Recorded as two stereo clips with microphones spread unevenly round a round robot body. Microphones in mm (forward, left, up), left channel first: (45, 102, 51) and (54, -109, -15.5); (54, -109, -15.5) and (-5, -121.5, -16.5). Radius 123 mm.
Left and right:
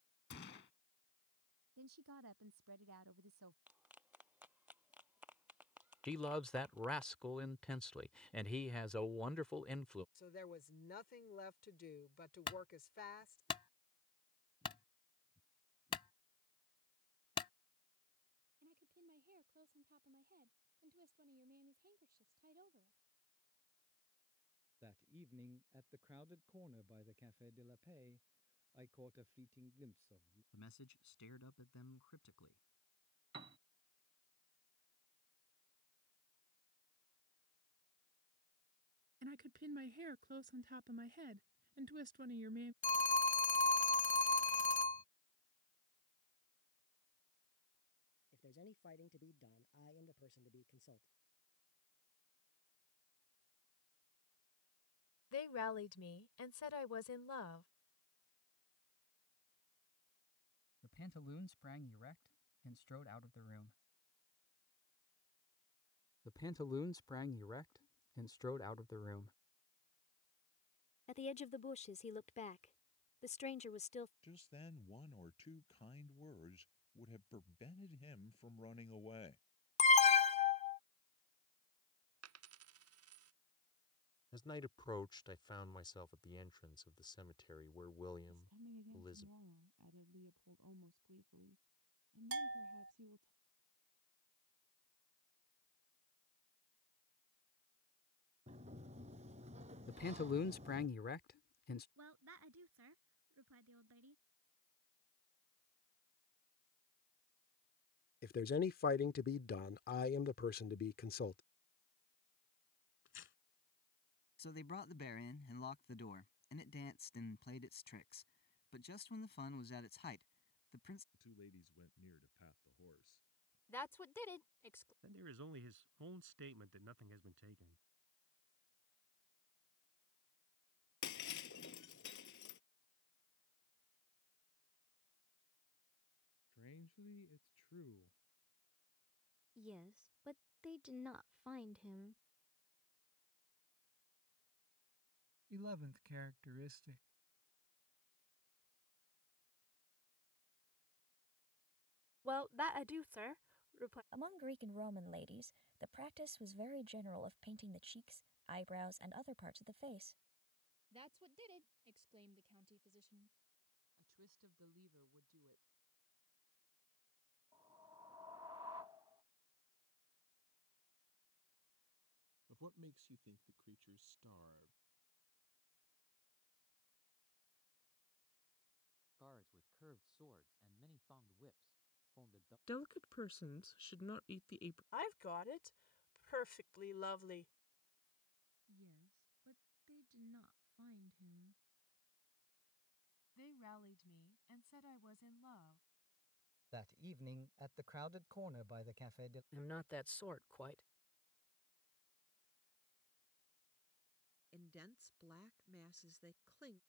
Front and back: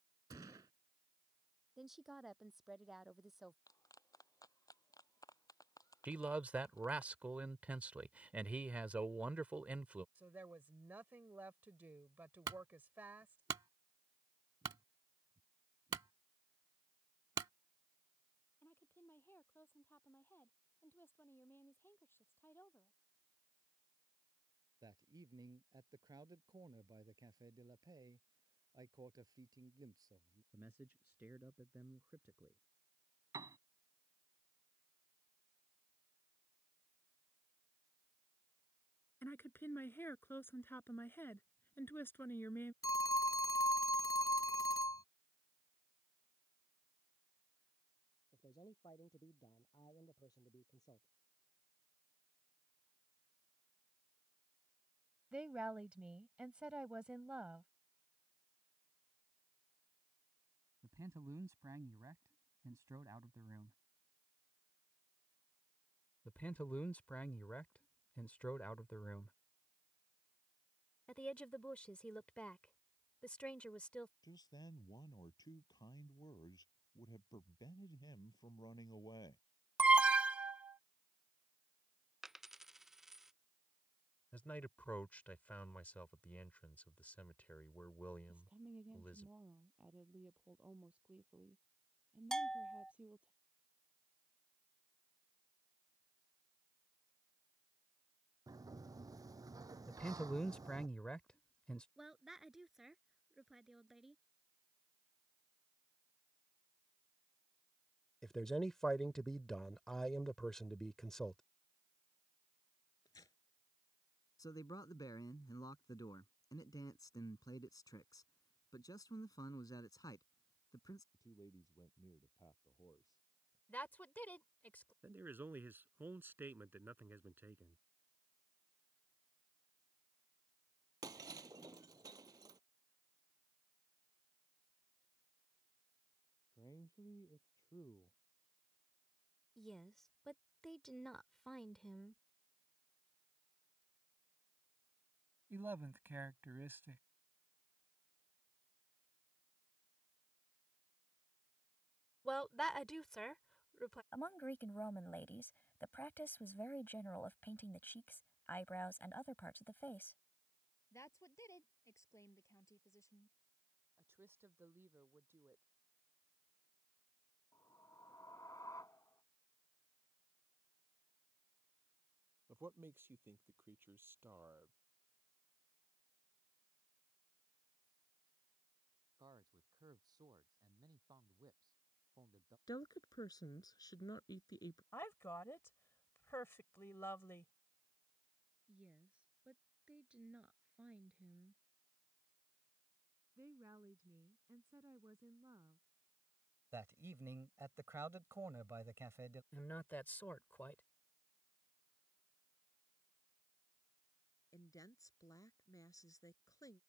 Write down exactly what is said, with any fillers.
Then she got up and spread it out over the sofa. She loves that rascal intensely, and he has a wonderful influence. So there was nothing left to do but to work as fast and I could pin my hair close on top of my head and twist one of your Mammy's handkerchiefs tight over it. That evening, at the crowded corner by the Café de la Paix, I caught a fleeting glimpse of you. The message stared up at them cryptically. And I could pin my hair close on top of my head and twist one of your Mam- If there's any fighting to be done, I am the person to be consulted. They rallied me and said I was in love. The pantaloon sprang erect and strode out of the room. The pantaloon sprang erect and strode out of the room. At the edge of the bushes he looked back. The stranger was still... Just then one or two kind words would have prevented him from running away. As night approached, I found myself at the entrance of the cemetery where William, He's coming again Elizabeth... tomorrow, added Leopold almost gleefully. And then perhaps he will... T- The pantaloon sprang erect and... Well, that I do, sir, replied the old lady. If there's any fighting to be done, I am the person to be consulted. So they brought the bear in and locked the door, and it danced and played its tricks. But just when the fun was at its height, the prince... The two ladies went near to pat the horse. That's what did it. Excla- then there is only his own statement that nothing has been taken. Strangely, it's true. Yes, but they did not find him. Eleventh characteristic. Well, that I do, sir. Reply- Among Greek and Roman ladies, the practice was very general of painting the cheeks, eyebrows, and other parts of the face. That's what did it, exclaimed the county physician. A twist of the lever would do it. Of what makes you think the creatures starved? Guards with curved swords and many thonged whips formed a du- Delicate persons should not eat the apron. I've got it. Perfectly lovely. Yes, but they did not find him. They rallied me and said I was in love. That evening, at the crowded corner by the Café de... I'm not that sort, quite. In dense black masses they cling.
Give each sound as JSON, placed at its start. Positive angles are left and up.
{"t": 0.3, "sound": "a gunshot", "azimuth_deg": 145}
{"t": 1.8, "sound": "a woman speaking", "azimuth_deg": -85}
{"t": 3.7, "sound": "a clap", "azimuth_deg": -5}
{"t": 6.0, "sound": "a man speaking", "azimuth_deg": -145}
{"t": 10.2, "sound": "a woman speaking", "azimuth_deg": 145}
{"t": 12.5, "sound": "a clunk", "azimuth_deg": 160}
{"t": 18.6, "sound": "a woman speaking", "azimuth_deg": -40}
{"t": 24.8, "sound": "a man speaking", "azimuth_deg": -165}
{"t": 30.5, "sound": "a man speaking", "azimuth_deg": 115}
{"t": 33.3, "sound": "a piano", "azimuth_deg": -150}
{"t": 39.2, "sound": "a woman speaking", "azimuth_deg": -40}
{"t": 42.8, "sound": "a phone ringing", "azimuth_deg": 30}
{"t": 48.3, "sound": "a man speaking", "azimuth_deg": 60}
{"t": 55.3, "sound": "a woman speaking", "azimuth_deg": 115}
{"t": 60.8, "sound": "a man speaking", "azimuth_deg": 145}
{"t": 66.2, "sound": "a man speaking", "azimuth_deg": 0}
{"t": 71.1, "sound": "a woman speaking", "azimuth_deg": 40}
{"t": 74.2, "sound": "a man speaking", "azimuth_deg": 30}
{"t": 79.8, "sound": "an alarm", "azimuth_deg": 155}
{"t": 82.2, "sound": "a dropped coin", "azimuth_deg": -85}
{"t": 84.3, "sound": "a man speaking", "azimuth_deg": 10}
{"t": 88.3, "sound": "a woman speaking", "azimuth_deg": -100}
{"t": 92.3, "sound": "a bell", "azimuth_deg": -70}
{"t": 98.5, "sound": "a sliding door", "azimuth_deg": -150}
{"t": 99.9, "sound": "a man speaking", "azimuth_deg": 70}
{"t": 102.0, "sound": "a woman speaking", "azimuth_deg": -85}
{"t": 108.2, "sound": "a man speaking", "azimuth_deg": 80}
{"t": 113.0, "sound": "tearing paper", "azimuth_deg": 60}
{"t": 114.4, "sound": "a man speaking", "azimuth_deg": 45}
{"t": 121.1, "sound": "a man speaking", "azimuth_deg": 80}
{"t": 123.7, "sound": "a woman speaking", "azimuth_deg": -10}
{"t": 125.0, "sound": "a man speaking", "azimuth_deg": -115}
{"t": 131.0, "sound": "breaking glass", "azimuth_deg": 140}
{"t": 136.5, "sound": "a man speaking", "azimuth_deg": 80}
{"t": 139.6, "sound": "a woman speaking", "azimuth_deg": -60}
{"t": 145.5, "sound": "a man speaking", "azimuth_deg": -120}
{"t": 152.2, "sound": "a woman speaking", "azimuth_deg": -60}
{"t": 154.1, "sound": "a woman speaking", "azimuth_deg": -40}
{"t": 160.9, "sound": "a woman speaking", "azimuth_deg": -25}
{"t": 164.0, "sound": "a woman speaking", "azimuth_deg": -115}
{"t": 167.5, "sound": "a whoosh", "azimuth_deg": -15}
{"t": 172.5, "sound": "a man speaking", "azimuth_deg": -115}
{"t": 179.2, "sound": "a man speaking", "azimuth_deg": -175}
{"t": 182.7, "sound": "a woman speaking", "azimuth_deg": 25}
{"t": 184.9, "sound": "a woman speaking", "azimuth_deg": 40}
{"t": 188.7, "sound": "a woman speaking", "azimuth_deg": -100}
{"t": 193.4, "sound": "a woman speaking", "azimuth_deg": 125}
{"t": 196.7, "sound": "a man speaking", "azimuth_deg": -145}
{"t": 199.5, "sound": "a man speaking", "azimuth_deg": -15}
{"t": 204.5, "sound": "a woman speaking", "azimuth_deg": -5}